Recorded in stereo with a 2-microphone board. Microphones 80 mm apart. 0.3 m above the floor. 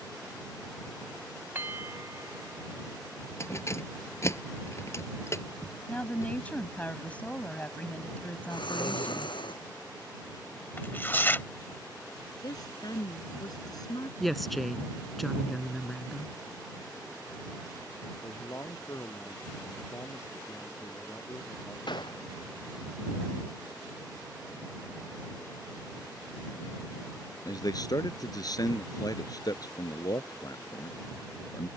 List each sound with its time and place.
1.6 s a bell: 25° right (ahead or behind)
3.4 s keys jangling: 35° left (ahead or behind)
5.9 s a woman speaking: 20° left (ahead or behind)
8.5 s snoring: 85° left
10.8 s tearing paper: 25° left (ahead or behind)
12.4 s a woman speaking: 55° left (ahead or behind)
14.2 s a woman speaking: centre (ahead or behind)
18.2 s a man speaking: 40° left (ahead or behind)
21.9 s a gunshot: 70° left (ahead or behind)
27.4 s a man speaking: 55° left (ahead or behind)